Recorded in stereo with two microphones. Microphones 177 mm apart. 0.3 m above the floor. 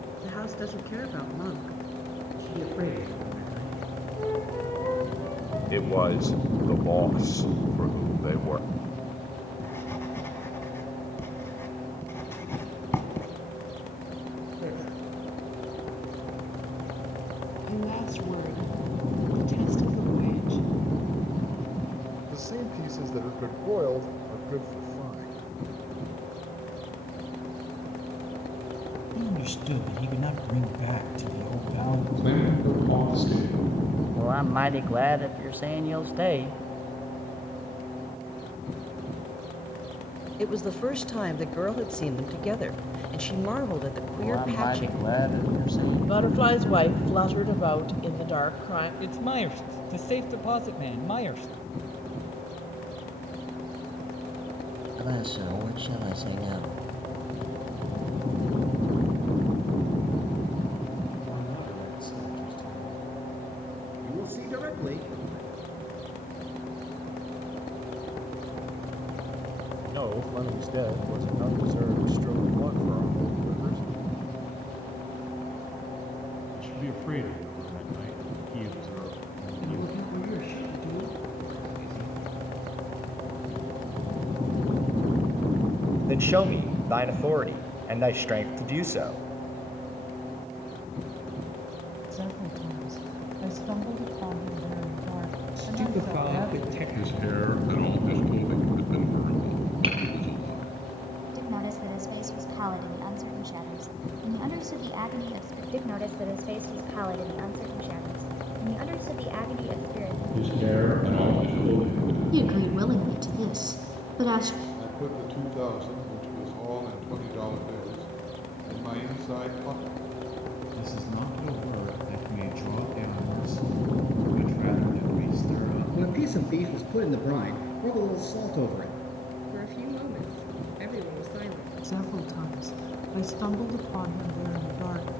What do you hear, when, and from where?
0.2 s a woman speaking: 15° left (ahead or behind), 3.5 m
2.3 s a man speaking: 15° right (ahead or behind), 4.5 m
4.2 s a flute: 15° left (ahead or behind), 4 m
5.7 s a man speaking: 20° left (ahead or behind), 1.2 m
9.6 s writing: 15° left (ahead or behind), 3 m
14.6 s a man speaking: 60° right (ahead or behind), 6.5 m
17.6 s a woman speaking: 40° left (ahead or behind), 2.5 m
22.3 s a man speaking: 20° right (ahead or behind), 1.5 m
29.1 s a man speaking: 35° left (ahead or behind), 1.8 m
32.2 s a man speaking: 85° left, 9.5 m
34.1 s a man speaking: 10° right (ahead or behind), 1.2 m
40.4 s a woman speaking: 5° left (ahead or behind), 1.0 m
44.2 s a man speaking: 25° left (ahead or behind), 2 m
46.1 s a woman speaking: 30° left (ahead or behind), 1.2 m
49.0 s a man speaking: 40° left (ahead or behind), 1.2 m
55.0 s a man speaking: 30° right (ahead or behind), 1.8 m
61.3 s a man speaking: 25° left (ahead or behind), 6 m
64.0 s a man speaking: 10° right (ahead or behind), 4.5 m
69.9 s a man speaking: 25° right (ahead or behind), 1.2 m
76.6 s a man speaking: 5° left (ahead or behind), 3 m
79.6 s a man speaking: 65° left (ahead or behind), 3.5 m
86.1 s a man speaking: 15° right (ahead or behind), 1.6 m
92.1 s a woman speaking: 20° right (ahead or behind), 2.0 m
95.6 s a woman speaking: 75° right (ahead or behind), 6.5 m
97.0 s a man speaking: 70° left (ahead or behind), 2.5 m
99.8 s hammering: 30° right (ahead or behind), 5 m
101.3 s a woman speaking: 20° right (ahead or behind), 3 m
105.7 s a woman speaking: 10° right (ahead or behind), 1.2 m
110.3 s a man speaking: 40° right (ahead or behind), 8.5 m
112.3 s a woman speaking: 25° right (ahead or behind), 4 m
114.8 s a man speaking: 5° right (ahead or behind), 6.5 m
120.8 s a man speaking: 50° left (ahead or behind), 2.5 m
125.9 s a man speaking: 65° left (ahead or behind), 4 m
129.5 s a woman speaking: 70° right (ahead or behind), 4 m
131.8 s a woman speaking: 15° left (ahead or behind), 2.5 m